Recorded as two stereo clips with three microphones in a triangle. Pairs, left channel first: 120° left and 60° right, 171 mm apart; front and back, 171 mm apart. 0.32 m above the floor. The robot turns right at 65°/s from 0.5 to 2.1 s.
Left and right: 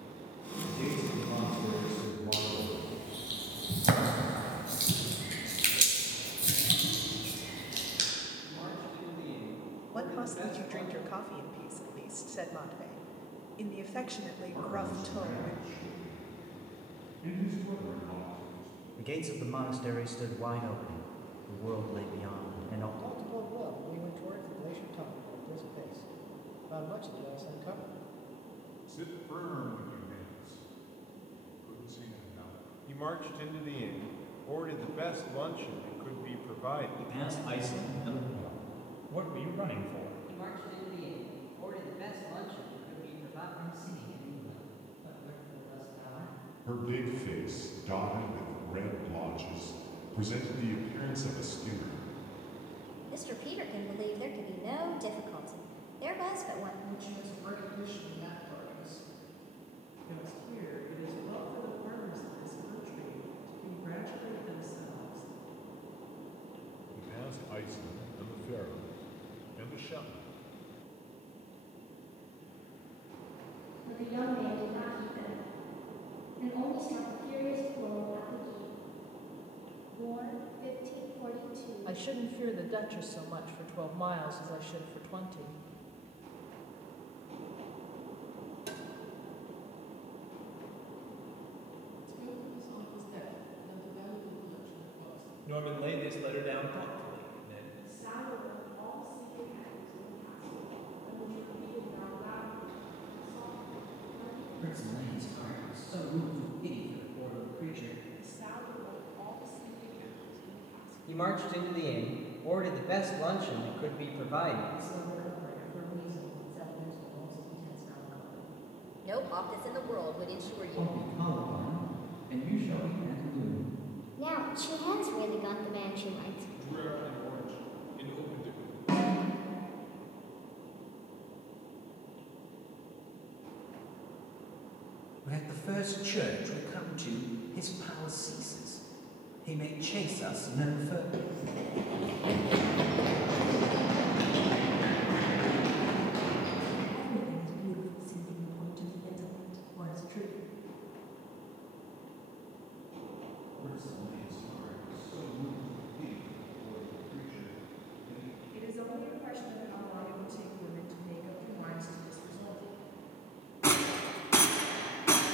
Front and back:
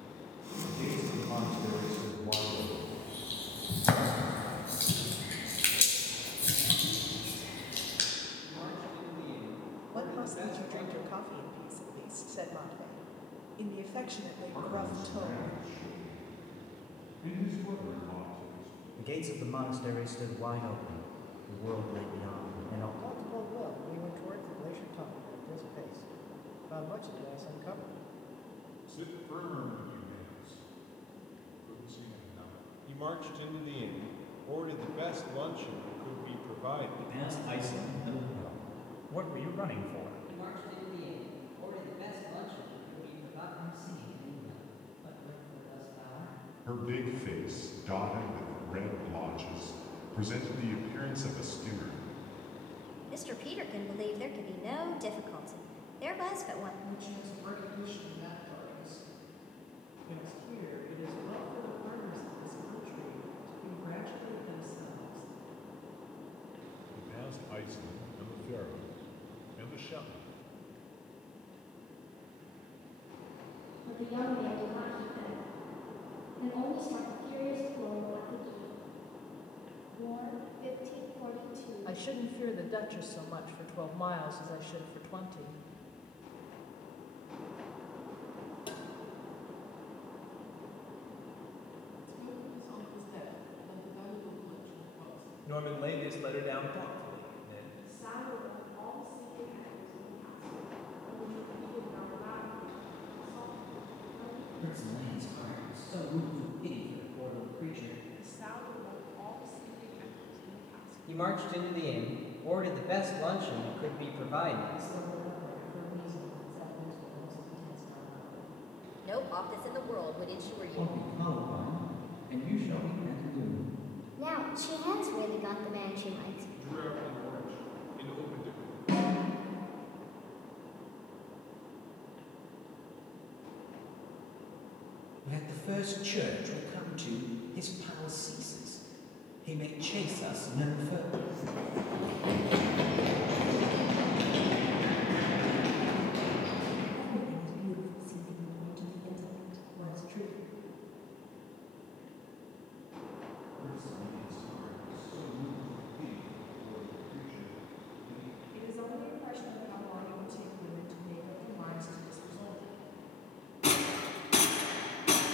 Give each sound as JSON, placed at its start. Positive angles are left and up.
{"t": 0.7, "sound": "a man speaking", "azimuth_deg": -160, "distance_m": 4.0}
{"t": 2.3, "sound": "crushing", "azimuth_deg": -75, "distance_m": 2.5}
{"t": 8.4, "sound": "a man speaking", "azimuth_deg": -120, "distance_m": 2.5}
{"t": 9.9, "sound": "a woman speaking", "azimuth_deg": -155, "distance_m": 1.1}
{"t": 14.5, "sound": "a man speaking", "azimuth_deg": -60, "distance_m": 1.9}
{"t": 19.0, "sound": "a man speaking", "azimuth_deg": 20, "distance_m": 1.5}
{"t": 23.0, "sound": "a man speaking", "azimuth_deg": -60, "distance_m": 1.2}
{"t": 28.9, "sound": "a man speaking", "azimuth_deg": 55, "distance_m": 2.5}
{"t": 32.9, "sound": "a man speaking", "azimuth_deg": -170, "distance_m": 1.0}
{"t": 37.0, "sound": "a man speaking", "azimuth_deg": -155, "distance_m": 2.5}
{"t": 38.3, "sound": "a man speaking", "azimuth_deg": -65, "distance_m": 1.1}
{"t": 40.3, "sound": "a man speaking", "azimuth_deg": -140, "distance_m": 2.5}
{"t": 43.6, "sound": "a man speaking", "azimuth_deg": -50, "distance_m": 2.0}
{"t": 46.7, "sound": "a man speaking", "azimuth_deg": -100, "distance_m": 2.5}
{"t": 53.1, "sound": "a woman speaking", "azimuth_deg": -85, "distance_m": 1.1}
{"t": 56.8, "sound": "a woman speaking", "azimuth_deg": -120, "distance_m": 3.5}
{"t": 60.1, "sound": "a woman speaking", "azimuth_deg": -60, "distance_m": 4.0}
{"t": 67.0, "sound": "a man speaking", "azimuth_deg": 65, "distance_m": 0.9}
{"t": 73.9, "sound": "a woman speaking", "azimuth_deg": -60, "distance_m": 2.0}
{"t": 80.0, "sound": "a woman speaking", "azimuth_deg": -50, "distance_m": 3.0}
{"t": 81.8, "sound": "a woman speaking", "azimuth_deg": -40, "distance_m": 1.0}
{"t": 88.7, "sound": "tapping", "azimuth_deg": -60, "distance_m": 1.2}
{"t": 92.1, "sound": "a woman speaking", "azimuth_deg": -75, "distance_m": 2.5}
{"t": 95.5, "sound": "a man speaking", "azimuth_deg": -65, "distance_m": 1.3}
{"t": 97.8, "sound": "a woman speaking", "azimuth_deg": -85, "distance_m": 3.0}
{"t": 104.6, "sound": "a man speaking", "azimuth_deg": -45, "distance_m": 3.0}
{"t": 108.2, "sound": "a woman speaking", "azimuth_deg": -95, "distance_m": 2.5}
{"t": 111.1, "sound": "a man speaking", "azimuth_deg": 60, "distance_m": 1.1}
{"t": 114.7, "sound": "a woman speaking", "azimuth_deg": -140, "distance_m": 3.5}
{"t": 119.0, "sound": "a woman speaking", "azimuth_deg": -35, "distance_m": 0.9}
{"t": 120.8, "sound": "a man speaking", "azimuth_deg": -25, "distance_m": 4.5}
{"t": 124.2, "sound": "a woman speaking", "azimuth_deg": 130, "distance_m": 1.2}
{"t": 126.5, "sound": "a man speaking", "azimuth_deg": 80, "distance_m": 3.0}
{"t": 128.9, "sound": "a snare drum", "azimuth_deg": -170, "distance_m": 3.0}
{"t": 135.2, "sound": "a man speaking", "azimuth_deg": -170, "distance_m": 1.9}
{"t": 141.1, "sound": "running footsteps", "azimuth_deg": -75, "distance_m": 0.7}
{"t": 146.9, "sound": "a woman speaking", "azimuth_deg": -170, "distance_m": 3.5}
{"t": 153.6, "sound": "a man speaking", "azimuth_deg": -120, "distance_m": 4.5}
{"t": 158.5, "sound": "a woman speaking", "azimuth_deg": -55, "distance_m": 3.0}
{"t": 163.6, "sound": "a rattle", "azimuth_deg": 45, "distance_m": 1.2}